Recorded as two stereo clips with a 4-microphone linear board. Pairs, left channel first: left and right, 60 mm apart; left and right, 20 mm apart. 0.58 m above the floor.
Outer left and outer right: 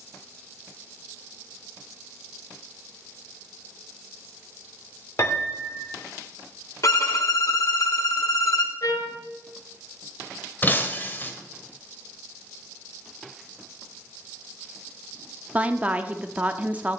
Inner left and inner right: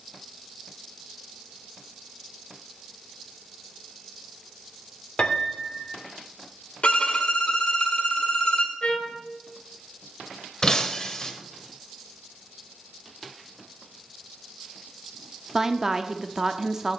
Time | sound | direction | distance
5.2 | a piano | 55° left (ahead or behind) | 1.4 m
6.8 | a violin | 65° left (ahead or behind) | 1.4 m
8.8 | a trumpet | 80° left | 1.4 m
10.6 | breaking glass | 35° left (ahead or behind) | 1.3 m
15.5 | a woman speaking | 25° right (ahead or behind) | 0.8 m